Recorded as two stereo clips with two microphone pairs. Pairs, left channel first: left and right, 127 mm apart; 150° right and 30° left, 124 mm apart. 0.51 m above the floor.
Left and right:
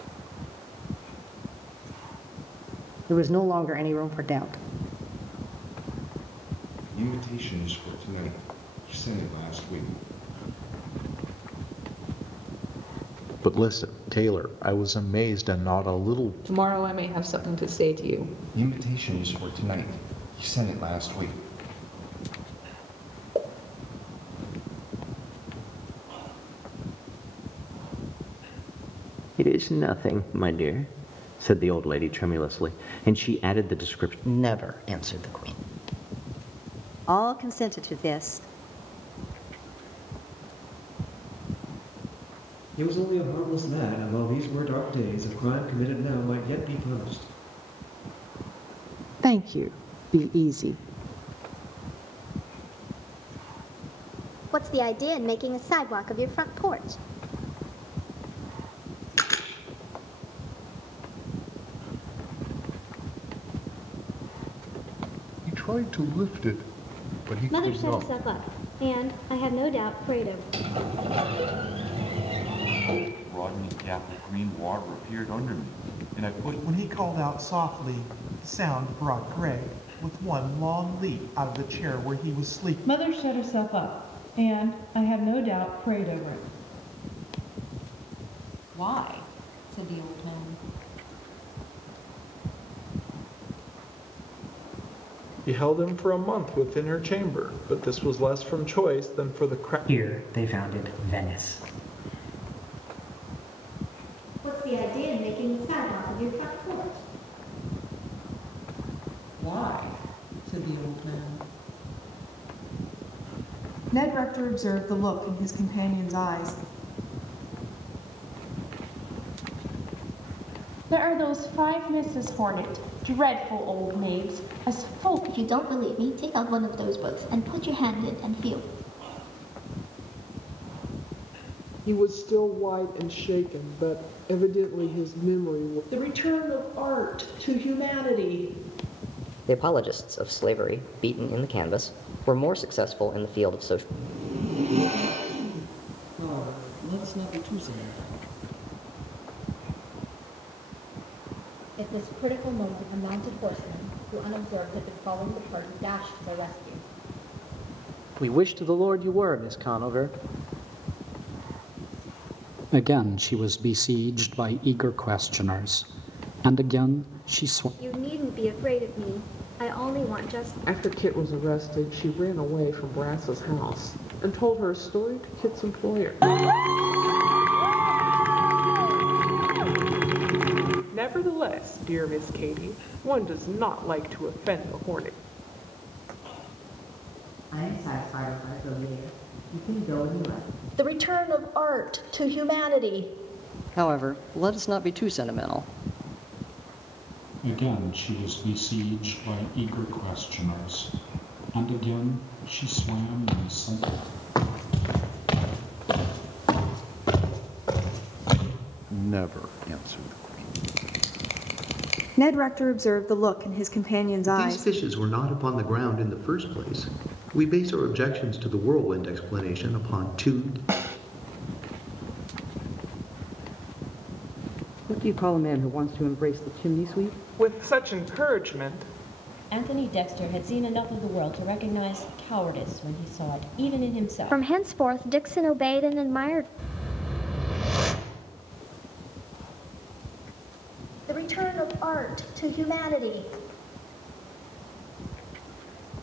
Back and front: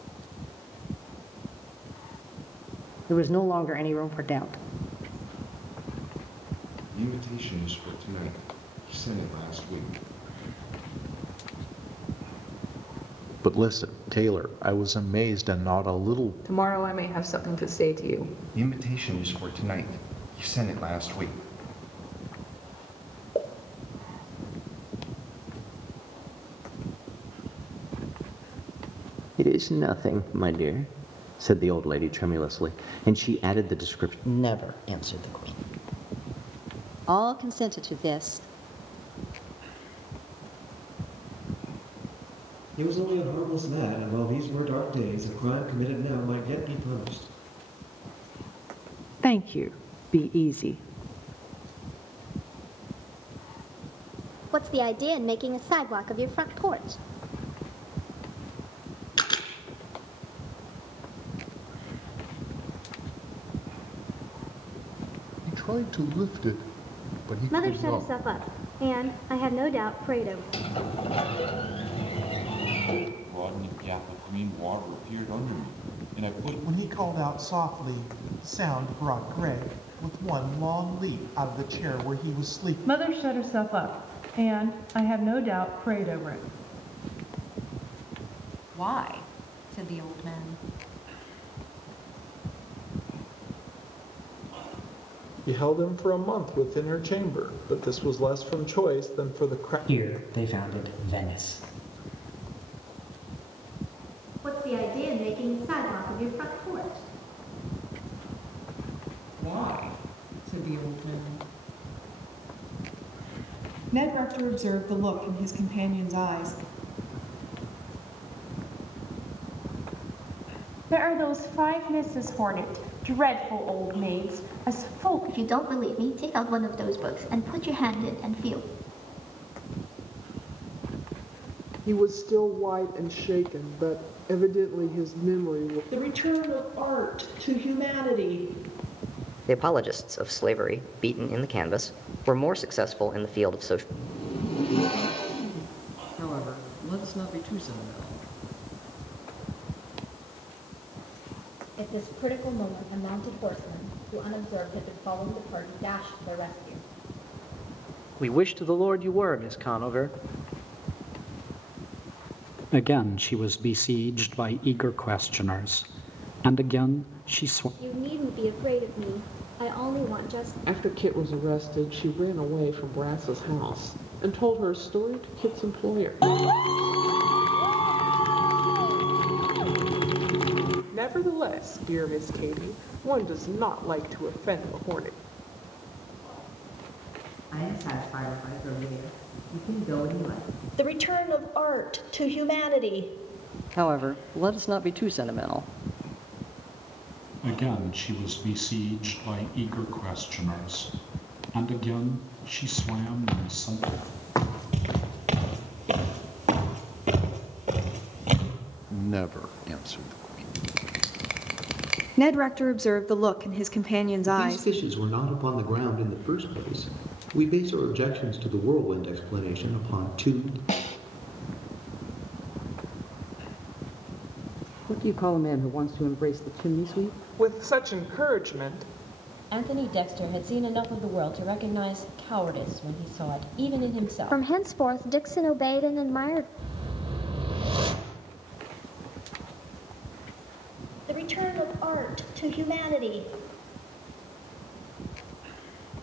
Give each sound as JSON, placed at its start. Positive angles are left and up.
{"t": 3.1, "sound": "a man speaking", "azimuth_deg": -100, "distance_m": 1.1}
{"t": 7.0, "sound": "a man speaking", "azimuth_deg": 65, "distance_m": 6.5}
{"t": 13.4, "sound": "a man speaking", "azimuth_deg": 55, "distance_m": 0.8}
{"t": 16.4, "sound": "a woman speaking", "azimuth_deg": -90, "distance_m": 1.7}
{"t": 18.6, "sound": "a man speaking", "azimuth_deg": -50, "distance_m": 3.0}
{"t": 23.4, "sound": "a pop", "azimuth_deg": -125, "distance_m": 1.7}
{"t": 29.4, "sound": "a man speaking", "azimuth_deg": 25, "distance_m": 0.7}
{"t": 34.2, "sound": "a man speaking", "azimuth_deg": 175, "distance_m": 1.5}
{"t": 37.1, "sound": "a woman speaking", "azimuth_deg": 30, "distance_m": 0.8}
{"t": 42.8, "sound": "a man speaking", "azimuth_deg": 55, "distance_m": 7.0}
{"t": 49.2, "sound": "a woman speaking", "azimuth_deg": -85, "distance_m": 0.7}
{"t": 54.5, "sound": "a woman speaking", "azimuth_deg": 45, "distance_m": 0.9}
{"t": 59.2, "sound": "a camera shutter", "azimuth_deg": 155, "distance_m": 2.5}
{"t": 65.5, "sound": "a man speaking", "azimuth_deg": -15, "distance_m": 1.4}
{"t": 67.5, "sound": "a woman speaking", "azimuth_deg": 95, "distance_m": 1.4}
{"t": 70.5, "sound": "a sliding door", "azimuth_deg": -120, "distance_m": 2.0}
{"t": 73.2, "sound": "a man speaking", "azimuth_deg": 15, "distance_m": 3.5}
{"t": 76.7, "sound": "a man speaking", "azimuth_deg": -25, "distance_m": 3.0}
{"t": 82.9, "sound": "a woman speaking", "azimuth_deg": 105, "distance_m": 2.5}
{"t": 88.7, "sound": "a woman speaking", "azimuth_deg": 130, "distance_m": 3.5}
{"t": 95.5, "sound": "a man speaking", "azimuth_deg": 170, "distance_m": 1.6}
{"t": 99.9, "sound": "a man speaking", "azimuth_deg": 165, "distance_m": 4.0}
{"t": 104.4, "sound": "a woman speaking", "azimuth_deg": 110, "distance_m": 6.5}
{"t": 109.4, "sound": "a woman speaking", "azimuth_deg": 40, "distance_m": 9.0}
{"t": 113.9, "sound": "a woman speaking", "azimuth_deg": 30, "distance_m": 4.0}
{"t": 120.9, "sound": "a woman speaking", "azimuth_deg": -40, "distance_m": 4.0}
{"t": 125.3, "sound": "a woman speaking", "azimuth_deg": -50, "distance_m": 3.0}
{"t": 131.9, "sound": "a woman speaking", "azimuth_deg": 85, "distance_m": 1.2}
{"t": 135.9, "sound": "a woman speaking", "azimuth_deg": 55, "distance_m": 6.5}
{"t": 139.5, "sound": "a man speaking", "azimuth_deg": 120, "distance_m": 1.1}
{"t": 143.9, "sound": "a zipper", "azimuth_deg": -115, "distance_m": 4.5}
{"t": 146.2, "sound": "a man speaking", "azimuth_deg": -70, "distance_m": 5.5}
{"t": 151.8, "sound": "a woman speaking", "azimuth_deg": -120, "distance_m": 2.5}
{"t": 158.2, "sound": "a man speaking", "azimuth_deg": -70, "distance_m": 0.9}
{"t": 162.7, "sound": "a man speaking", "azimuth_deg": -90, "distance_m": 0.9}
{"t": 167.8, "sound": "a woman speaking", "azimuth_deg": 10, "distance_m": 1.4}
{"t": 170.7, "sound": "a woman speaking", "azimuth_deg": 40, "distance_m": 1.4}
{"t": 176.2, "sound": "a clap", "azimuth_deg": -155, "distance_m": 0.9}
{"t": 180.9, "sound": "a woman speaking", "azimuth_deg": -20, "distance_m": 1.7}
{"t": 187.5, "sound": "a man speaking", "azimuth_deg": 145, "distance_m": 6.0}
{"t": 190.8, "sound": "a woman speaking", "azimuth_deg": -140, "distance_m": 2.0}
{"t": 193.8, "sound": "a man speaking", "azimuth_deg": -5, "distance_m": 0.8}
{"t": 197.4, "sound": "a man speaking", "azimuth_deg": 125, "distance_m": 4.5}
{"t": 202.8, "sound": "footsteps", "azimuth_deg": 125, "distance_m": 4.5}
{"t": 204.7, "sound": "footsteps", "azimuth_deg": 45, "distance_m": 8.0}
{"t": 208.9, "sound": "a man speaking", "azimuth_deg": -50, "distance_m": 0.7}
{"t": 210.6, "sound": "a finger snap", "azimuth_deg": 110, "distance_m": 1.5}
{"t": 212.2, "sound": "a woman speaking", "azimuth_deg": 125, "distance_m": 1.0}
{"t": 214.3, "sound": "a man speaking", "azimuth_deg": 0, "distance_m": 4.5}
{"t": 220.7, "sound": "a snare drum", "azimuth_deg": -160, "distance_m": 1.2}
{"t": 224.9, "sound": "a man speaking", "azimuth_deg": 165, "distance_m": 0.9}
{"t": 227.4, "sound": "a woman speaking", "azimuth_deg": -20, "distance_m": 1.8}
{"t": 229.5, "sound": "a woman speaking", "azimuth_deg": 70, "distance_m": 2.5}
{"t": 234.3, "sound": "a woman speaking", "azimuth_deg": -155, "distance_m": 0.7}
{"t": 236.6, "sound": "a whoosh", "azimuth_deg": -5, "distance_m": 2.0}
{"t": 241.1, "sound": "a woman speaking", "azimuth_deg": 30, "distance_m": 3.0}